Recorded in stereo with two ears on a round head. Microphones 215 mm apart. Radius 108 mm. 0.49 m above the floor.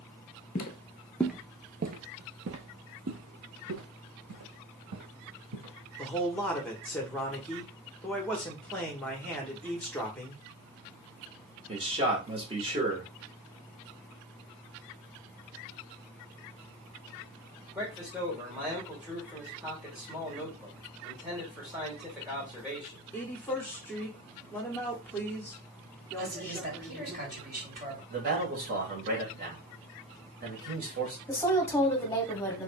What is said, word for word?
The whole lot of it, said Ronicky, though I wasn't playing my hand at eavesdropping. His shot must be sure. Breakfast over, my uncle drew from his pocket a small notebook, intended for scientific observation. eighty-first Street, let him out, please. Thus it is that Peter's contribution to our... The battle was fought on Breadup Dam, and the King's forces... The soil told of the neighborhood of the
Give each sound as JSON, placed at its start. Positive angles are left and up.
{"t": 0.6, "sound": "footsteps", "side_deg": 40, "distance_m": 0.6}
{"t": 6.0, "sound": "a man speaking", "side_deg": 5, "distance_m": 1.0}
{"t": 11.7, "sound": "a man speaking", "side_deg": -20, "distance_m": 1.4}
{"t": 17.8, "sound": "a man speaking", "side_deg": -5, "distance_m": 1.8}
{"t": 23.1, "sound": "a woman speaking", "side_deg": 10, "distance_m": 0.9}
{"t": 26.2, "sound": "a man speaking", "side_deg": -35, "distance_m": 3.0}
{"t": 28.1, "sound": "a man speaking", "side_deg": -45, "distance_m": 1.9}
{"t": 31.3, "sound": "a woman speaking", "side_deg": 10, "distance_m": 1.1}